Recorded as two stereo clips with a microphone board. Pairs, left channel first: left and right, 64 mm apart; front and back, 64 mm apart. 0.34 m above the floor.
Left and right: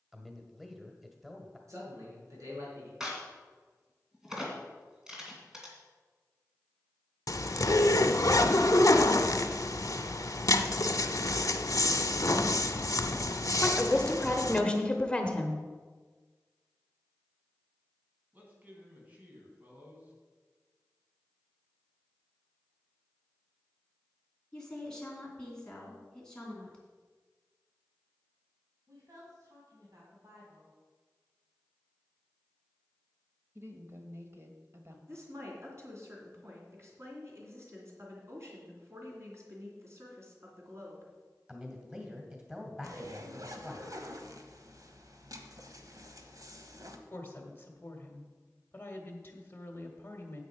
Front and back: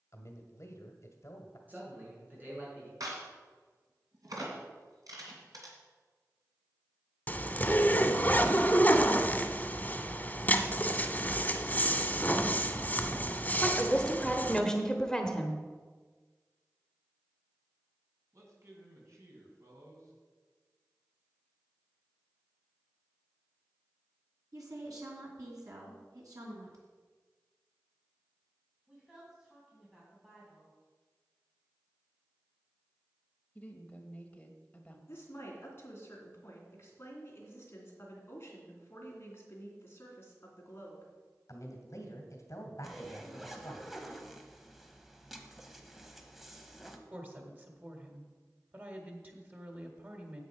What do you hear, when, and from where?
0.1 s a man speaking: 5° right, 1.3 m
1.7 s a man speaking: 120° right, 5 m
3.0 s a crack: 170° right, 2.5 m
7.3 s a zipper: 65° left, 0.6 m
13.6 s a woman speaking: 55° left, 1.1 m
18.3 s a man speaking: 150° right, 3 m
24.5 s a woman speaking: 170° left, 3 m
28.9 s a woman speaking: 100° right, 3 m
33.5 s a woman speaking: 60° right, 1.2 m
35.1 s a woman speaking: 50° right, 3 m
41.5 s a man speaking: 15° right, 2 m
42.8 s a zipper: 95° right, 0.9 m
47.1 s a woman speaking: 135° left, 1.5 m